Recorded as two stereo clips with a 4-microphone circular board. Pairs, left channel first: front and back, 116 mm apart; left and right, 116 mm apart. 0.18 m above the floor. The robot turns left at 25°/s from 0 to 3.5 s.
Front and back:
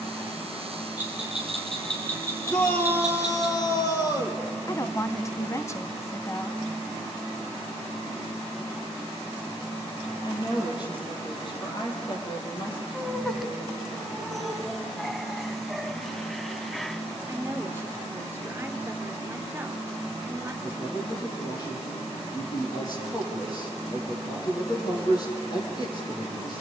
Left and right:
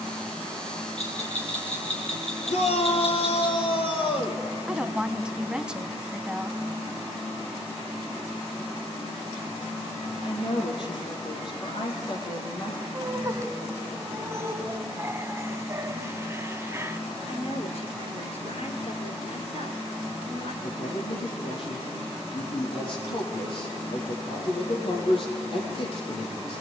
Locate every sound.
1.0 s a bell: 105° left, 6 m; by 3.5 s 40° left, 6 m
2.5 s a shout: 80° left, 3.5 m; by 4.5 s 55° left, 3.5 m
4.7 s a woman speaking: 20° right, 1.2 m
10.2 s a woman speaking: 50° left, 6 m
12.9 s laughter: 85° right, 1.2 m
17.2 s a woman speaking: 110° left, 3.5 m
20.6 s a man speaking: 55° left, 5.5 m